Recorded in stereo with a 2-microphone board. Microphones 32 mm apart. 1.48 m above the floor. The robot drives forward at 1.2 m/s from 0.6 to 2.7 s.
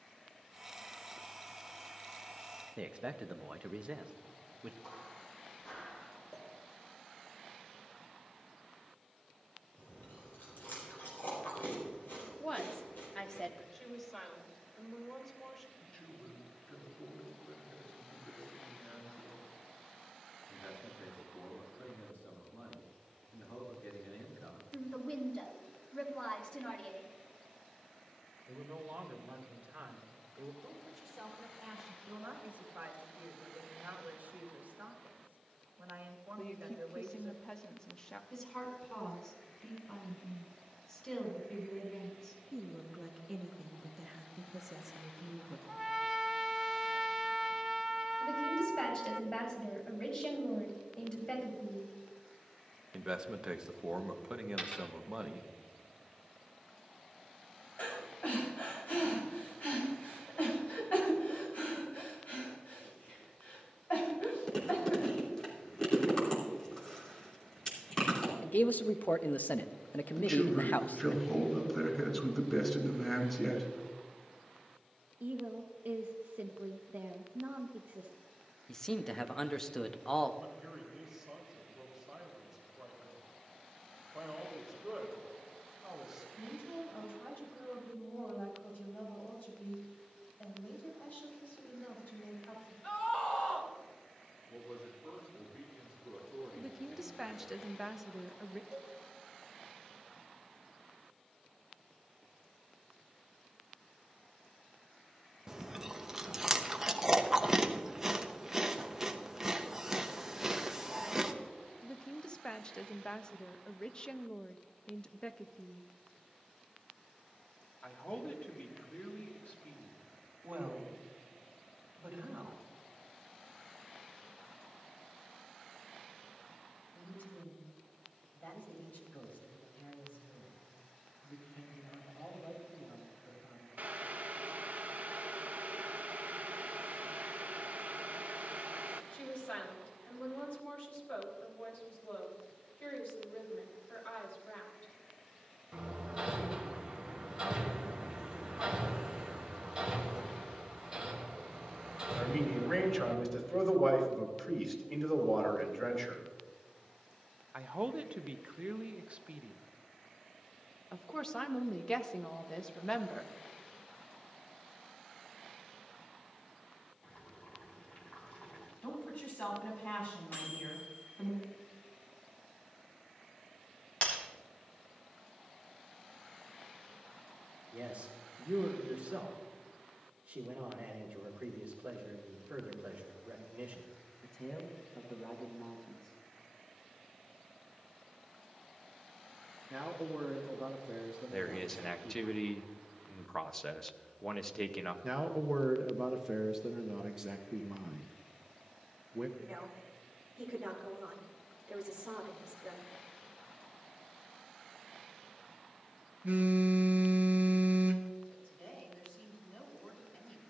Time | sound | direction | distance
2.8 | a man speaking | 35° right (ahead or behind) | 0.6 m
4.8 | footsteps | 35° left (ahead or behind) | 2.5 m
6.3 | a clink | 20° left (ahead or behind) | 4 m
9.8 | chewing | 80° left | 4.5 m
12.4 | a woman speaking | 20° left (ahead or behind) | 1.3 m
13.7 | a woman speaking | 15° left (ahead or behind) | 2.5 m
15.8 | a man speaking | 30° left (ahead or behind) | 4.5 m
20.5 | a man speaking | 55° left (ahead or behind) | 5 m
24.7 | a woman speaking | 35° left (ahead or behind) | 2 m
28.5 | a man speaking | 60° right (ahead or behind) | 2 m
30.6 | a woman speaking | 5° right (ahead or behind) | 3.5 m
32.0 | a woman speaking | 70° right (ahead or behind) | 2 m
36.4 | a woman speaking | 20° left (ahead or behind) | 0.6 m
38.3 | a woman speaking | 20° left (ahead or behind) | 4 m
42.5 | a woman speaking | 10° right (ahead or behind) | 1.1 m
45.7 | a trumpet | 5° right (ahead or behind) | 0.6 m
48.2 | a woman speaking | 30° left (ahead or behind) | 5.5 m
52.9 | a man speaking | 25° right (ahead or behind) | 0.9 m
54.6 | a dropped coin | 45° left (ahead or behind) | 3 m
57.8 | breathing | 60° left (ahead or behind) | 3.5 m
64.5 | chewing | 20° left (ahead or behind) | 3 m
68.4 | a man speaking | 60° left (ahead or behind) | 0.5 m
70.2 | a man speaking | 10° left (ahead or behind) | 3 m
75.2 | a woman speaking | 75° right (ahead or behind) | 0.9 m
78.7 | a man speaking | 15° left (ahead or behind) | 0.7 m
80.4 | a man speaking | 15° right (ahead or behind) | 2.5 m
86.4 | a woman speaking | 70° left (ahead or behind) | 5.5 m
92.8 | a scream | 35° left (ahead or behind) | 3.5 m
94.5 | a man speaking | 50° left (ahead or behind) | 4.5 m
96.6 | a woman speaking | 10° right (ahead or behind) | 0.8 m
98.7 | a cowbell | 30° right (ahead or behind) | 2.5 m
105.5 | chewing | 15° right (ahead or behind) | 0.8 m
111.8 | a woman speaking | 30° left (ahead or behind) | 0.6 m
117.8 | a man speaking | 50° left (ahead or behind) | 1.9 m
120.4 | a woman speaking | 65° right (ahead or behind) | 2.5 m
126.9 | a man speaking | 60° left (ahead or behind) | 3 m
133.8 | boiling | 60° right (ahead or behind) | 0.8 m
139.1 | a woman speaking | 50° left (ahead or behind) | 3.5 m
145.7 | hammering | 20° right (ahead or behind) | 2 m
152.2 | a man speaking | 10° left (ahead or behind) | 2.5 m
157.5 | a man speaking | 35° right (ahead or behind) | 0.6 m
160.9 | a woman speaking | 20° left (ahead or behind) | 0.9 m
167.0 | boiling | 45° left (ahead or behind) | 4 m
168.8 | a woman speaking | 55° left (ahead or behind) | 5 m
170.3 | a microwave | 85° left | 5.5 m
174.0 | breaking glass | 40° left (ahead or behind) | 4 m
177.7 | a man speaking | 55° right (ahead or behind) | 1.6 m
184.2 | a man speaking | 20° left (ahead or behind) | 1.2 m
189.7 | a man speaking | 15° right (ahead or behind) | 1.0 m
191.3 | a man speaking | 15° left (ahead or behind) | 0.7 m
195.0 | a man speaking | 15° right (ahead or behind) | 0.7 m
199.4 | a woman speaking | 25° right (ahead or behind) | 2 m
206.2 | a phone buzzing | 55° right (ahead or behind) | 0.9 m
208.3 | a woman speaking | 50° left (ahead or behind) | 4 m